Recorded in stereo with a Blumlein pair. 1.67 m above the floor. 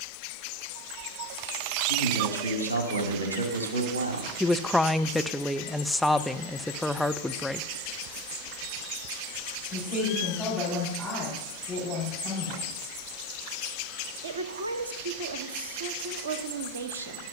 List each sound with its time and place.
1.9 s a man speaking: 70° right, 2.5 m
4.4 s a woman speaking: 5° left, 0.6 m
9.7 s a woman speaking: 5° right, 5 m
14.2 s a woman speaking: 65° right, 1.3 m